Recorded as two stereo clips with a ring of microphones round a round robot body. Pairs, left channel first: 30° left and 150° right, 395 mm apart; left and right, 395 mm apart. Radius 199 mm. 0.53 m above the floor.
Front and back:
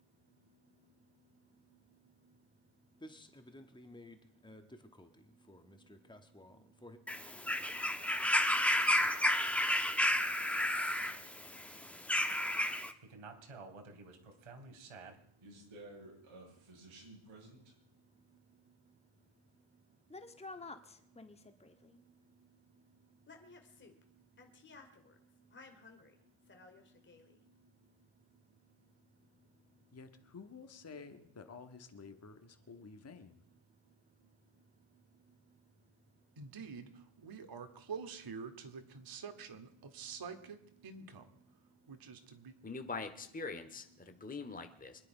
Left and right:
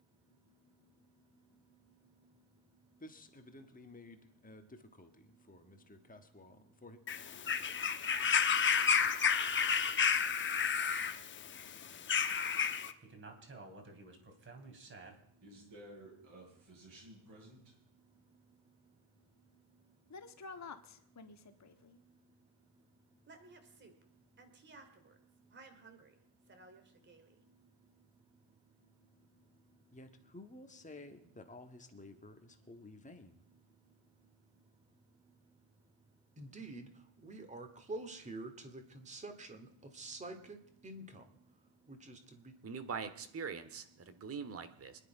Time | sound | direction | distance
3.0 | a man speaking | 85° left | 1.2 m
7.1 | a bird | 115° left | 0.8 m
13.0 | a man speaking | 150° right | 3 m
15.4 | a man speaking | 135° right | 9 m
20.1 | a woman speaking | 95° left | 1.3 m
23.3 | a woman speaking | 30° right | 2.5 m
29.9 | a woman speaking | 30° left | 1.2 m
36.4 | a man speaking | 160° right | 1.8 m
42.6 | a man speaking | 40° right | 1.3 m